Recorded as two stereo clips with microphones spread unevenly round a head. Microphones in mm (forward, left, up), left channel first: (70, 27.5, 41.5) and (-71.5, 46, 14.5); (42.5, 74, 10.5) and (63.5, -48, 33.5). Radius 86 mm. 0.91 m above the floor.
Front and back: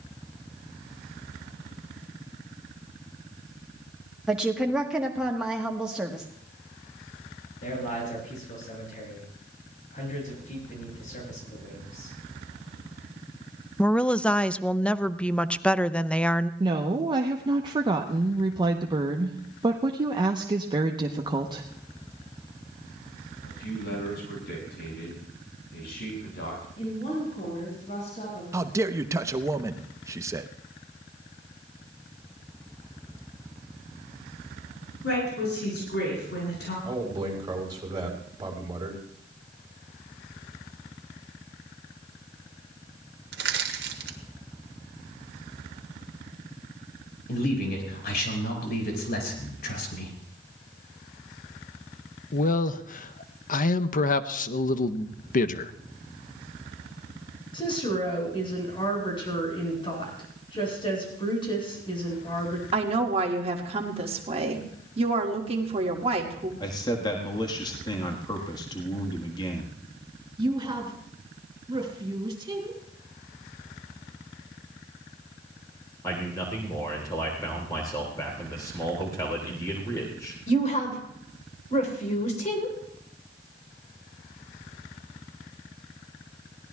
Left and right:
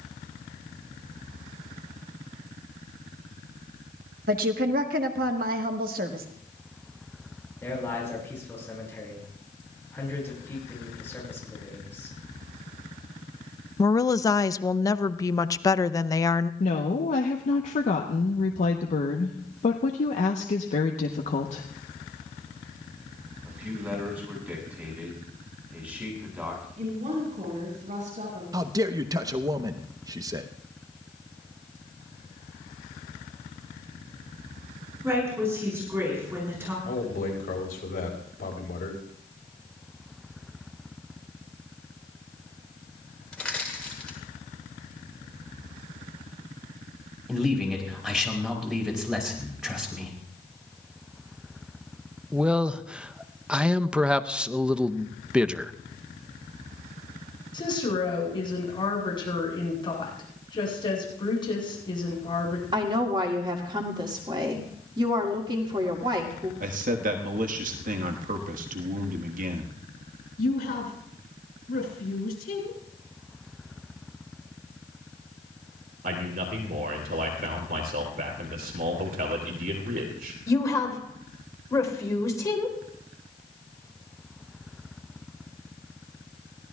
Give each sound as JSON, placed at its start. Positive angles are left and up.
{"t": 4.3, "sound": "a woman speaking", "azimuth_deg": -105, "distance_m": 1.3}
{"t": 7.6, "sound": "a man speaking", "azimuth_deg": 25, "distance_m": 9.0}
{"t": 13.8, "sound": "a woman speaking", "azimuth_deg": 85, "distance_m": 0.5}
{"t": 16.6, "sound": "a woman speaking", "azimuth_deg": 120, "distance_m": 0.9}
{"t": 23.4, "sound": "a man speaking", "azimuth_deg": 0, "distance_m": 7.5}
{"t": 26.8, "sound": "a woman speaking", "azimuth_deg": -60, "distance_m": 6.5}
{"t": 28.5, "sound": "a man speaking", "azimuth_deg": -145, "distance_m": 0.8}
{"t": 35.0, "sound": "a woman speaking", "azimuth_deg": -10, "distance_m": 10.0}
{"t": 36.9, "sound": "a man speaking", "azimuth_deg": 110, "distance_m": 4.5}
{"t": 43.3, "sound": "crushing", "azimuth_deg": -175, "distance_m": 1.5}
{"t": 47.3, "sound": "a man speaking", "azimuth_deg": 5, "distance_m": 5.0}
{"t": 52.3, "sound": "a man speaking", "azimuth_deg": 10, "distance_m": 0.7}
{"t": 57.5, "sound": "a woman speaking", "azimuth_deg": 50, "distance_m": 9.0}
{"t": 62.7, "sound": "a woman speaking", "azimuth_deg": -145, "distance_m": 1.7}
{"t": 66.6, "sound": "a man speaking", "azimuth_deg": -75, "distance_m": 1.4}
{"t": 70.4, "sound": "a woman speaking", "azimuth_deg": 110, "distance_m": 6.5}
{"t": 76.0, "sound": "a man speaking", "azimuth_deg": -80, "distance_m": 3.5}
{"t": 80.5, "sound": "a woman speaking", "azimuth_deg": 35, "distance_m": 4.0}